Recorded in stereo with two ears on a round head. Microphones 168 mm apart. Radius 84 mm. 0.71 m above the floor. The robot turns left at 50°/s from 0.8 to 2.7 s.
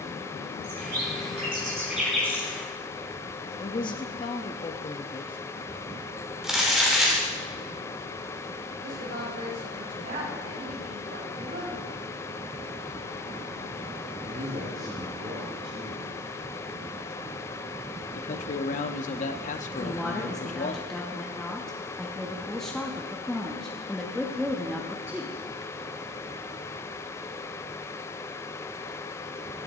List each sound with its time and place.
0.6 s a bird: 65° right (ahead or behind), 5 m; by 2.5 s 20° left (ahead or behind), 5 m
3.6 s a woman speaking: 25° left (ahead or behind), 0.6 m
6.4 s crumpling: 5° right (ahead or behind), 2.5 m
8.8 s a woman speaking: 55° right (ahead or behind), 5 m
14.2 s a man speaking: 40° right (ahead or behind), 2.5 m
18.1 s a man speaking: 40° left (ahead or behind), 0.7 m
19.8 s a woman speaking: centre (ahead or behind), 1.2 m
25.1 s a woman speaking: 10° right (ahead or behind), 1.8 m